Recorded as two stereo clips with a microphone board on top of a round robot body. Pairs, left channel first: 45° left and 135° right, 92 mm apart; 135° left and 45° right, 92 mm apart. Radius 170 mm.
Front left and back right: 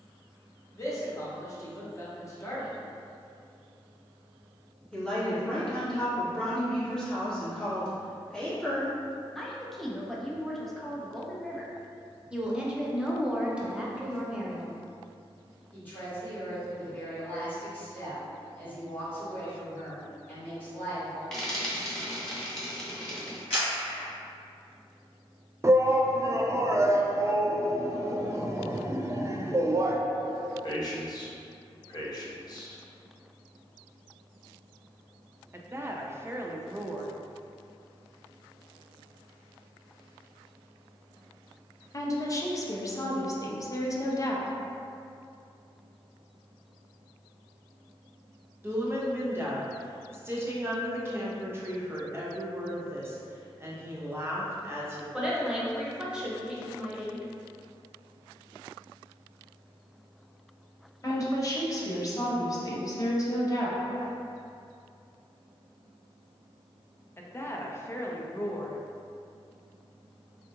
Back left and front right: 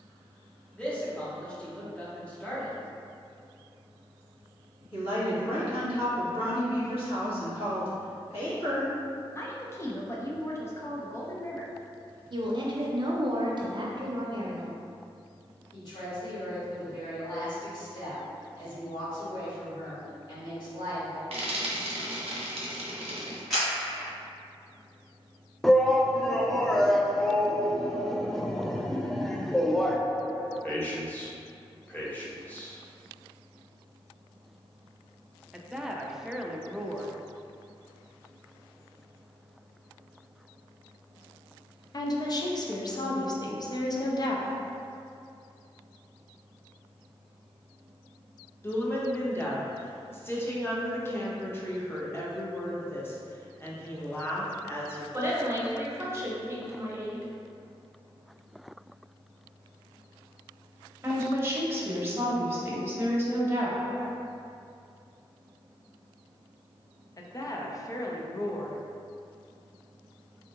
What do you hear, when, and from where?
0.7 s a man speaking: 65° left, 1.1 m
4.9 s a woman speaking: 130° left, 1.7 m
9.3 s a woman speaking: 130° left, 0.7 m
12.3 s a woman speaking: 55° right, 0.7 m
15.7 s a woman speaking: 110° left, 1.8 m
21.3 s frying: 40° right, 0.6 m
23.5 s a camera shutter: 45° left, 1.1 m
25.6 s a shout: 140° right, 0.5 m
30.6 s a man speaking: 70° left, 1.0 m
35.5 s a woman speaking: 125° right, 0.5 m
41.9 s a woman speaking: 95° left, 0.6 m
48.6 s a woman speaking: straight behind, 0.8 m
55.1 s a woman speaking: 60° right, 1.0 m
61.0 s a woman speaking: 10° left, 0.9 m
67.2 s a woman speaking: 100° left, 0.6 m